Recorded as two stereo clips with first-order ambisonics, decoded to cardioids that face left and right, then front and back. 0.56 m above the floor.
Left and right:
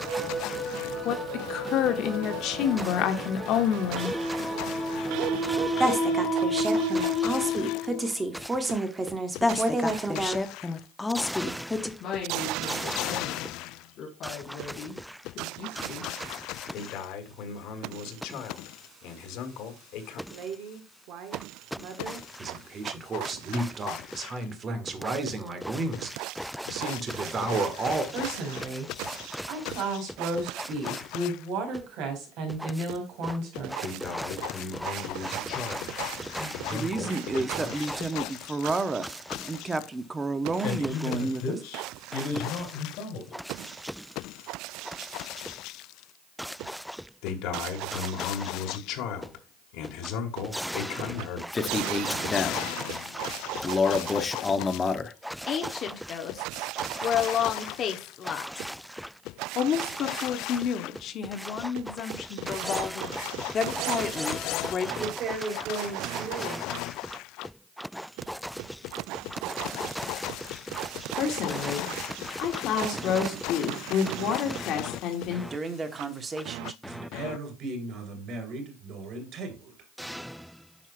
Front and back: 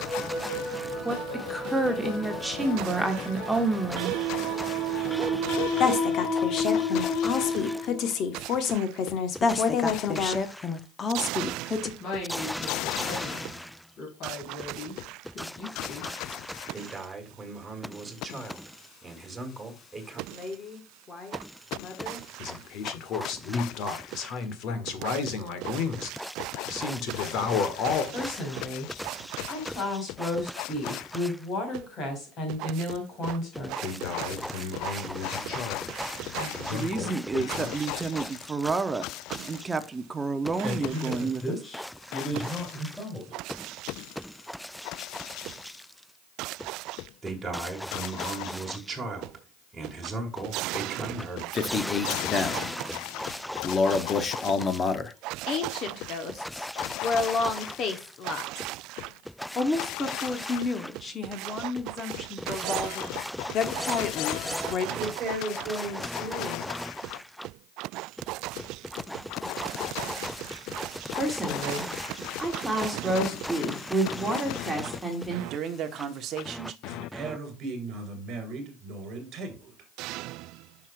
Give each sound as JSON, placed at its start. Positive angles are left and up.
{"t": 1.1, "sound": "a woman speaking", "azimuth_deg": 95, "distance_m": 1.3}
{"t": 5.8, "sound": "a woman speaking", "azimuth_deg": -20, "distance_m": 1.0}
{"t": 9.4, "sound": "a woman speaking", "azimuth_deg": 30, "distance_m": 0.6}
{"t": 12.0, "sound": "a woman speaking", "azimuth_deg": 45, "distance_m": 3.5}
{"t": 16.7, "sound": "a man speaking", "azimuth_deg": 100, "distance_m": 1.8}
{"t": 20.3, "sound": "a woman speaking", "azimuth_deg": -65, "distance_m": 1.1}
{"t": 22.4, "sound": "a man speaking", "azimuth_deg": -30, "distance_m": 1.4}
{"t": 28.1, "sound": "a woman speaking", "azimuth_deg": -55, "distance_m": 4.0}
{"t": 33.8, "sound": "a man speaking", "azimuth_deg": 25, "distance_m": 1.6}
{"t": 36.7, "sound": "a woman speaking", "azimuth_deg": -140, "distance_m": 0.6}
{"t": 40.6, "sound": "a man speaking", "azimuth_deg": 85, "distance_m": 4.5}
{"t": 47.2, "sound": "a man speaking", "azimuth_deg": 100, "distance_m": 1.5}
{"t": 51.5, "sound": "a man speaking", "azimuth_deg": 40, "distance_m": 0.6}
{"t": 55.5, "sound": "a woman speaking", "azimuth_deg": 40, "distance_m": 0.9}
{"t": 59.5, "sound": "a woman speaking", "azimuth_deg": 65, "distance_m": 0.9}
{"t": 63.5, "sound": "a woman speaking", "azimuth_deg": 35, "distance_m": 0.8}
{"t": 65.0, "sound": "a woman speaking", "azimuth_deg": -125, "distance_m": 2.5}
{"t": 71.2, "sound": "a woman speaking", "azimuth_deg": 100, "distance_m": 1.5}
{"t": 75.5, "sound": "a man speaking", "azimuth_deg": -155, "distance_m": 1.0}
{"t": 76.8, "sound": "a man speaking", "azimuth_deg": -135, "distance_m": 3.0}